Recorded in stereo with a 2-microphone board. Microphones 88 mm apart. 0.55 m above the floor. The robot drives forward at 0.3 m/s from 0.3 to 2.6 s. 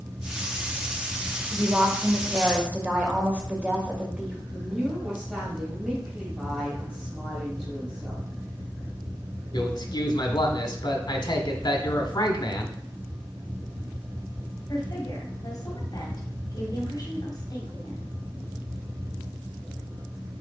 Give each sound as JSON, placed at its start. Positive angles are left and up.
{"t": 1.5, "sound": "a woman speaking", "side_deg": -20, "distance_m": 1.6}
{"t": 4.5, "sound": "a woman speaking", "side_deg": -10, "distance_m": 2.5}
{"t": 9.5, "sound": "a man speaking", "side_deg": 60, "distance_m": 1.2}
{"t": 14.7, "sound": "a woman speaking", "side_deg": 50, "distance_m": 3.0}